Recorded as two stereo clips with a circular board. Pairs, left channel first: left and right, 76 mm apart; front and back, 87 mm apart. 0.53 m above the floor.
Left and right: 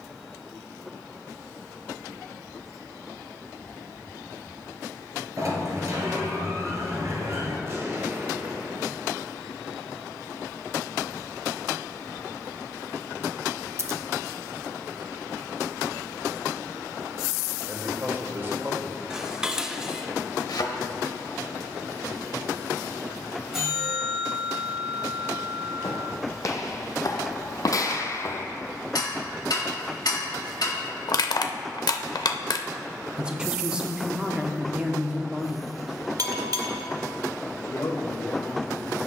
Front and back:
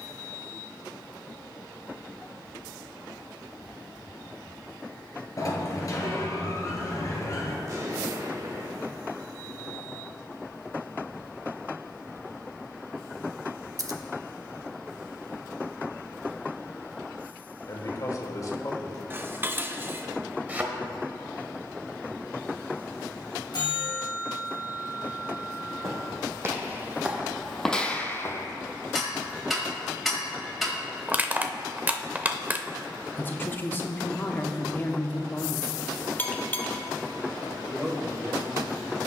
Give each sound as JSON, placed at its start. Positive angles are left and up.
{"t": 5.4, "sound": "a sliding door", "azimuth_deg": -45, "distance_m": 2.0}
{"t": 7.7, "sound": "an explosion", "azimuth_deg": -140, "distance_m": 1.6}
{"t": 13.8, "sound": "scissors", "azimuth_deg": -135, "distance_m": 0.7}
{"t": 17.7, "sound": "a man speaking", "azimuth_deg": -35, "distance_m": 1.4}
{"t": 19.1, "sound": "dishes clattering", "azimuth_deg": -160, "distance_m": 0.5}
{"t": 20.5, "sound": "a thud", "azimuth_deg": 110, "distance_m": 1.0}
{"t": 23.5, "sound": "a bell", "azimuth_deg": -5, "distance_m": 2.5}
{"t": 25.8, "sound": "footsteps", "azimuth_deg": 135, "distance_m": 1.5}
{"t": 28.9, "sound": "ticking", "azimuth_deg": 90, "distance_m": 2.0}
{"t": 31.1, "sound": "crushing", "azimuth_deg": 110, "distance_m": 0.5}
{"t": 33.2, "sound": "a woman speaking", "azimuth_deg": -25, "distance_m": 0.8}
{"t": 36.2, "sound": "a bell", "azimuth_deg": -65, "distance_m": 0.9}
{"t": 37.6, "sound": "a man speaking", "azimuth_deg": 125, "distance_m": 1.7}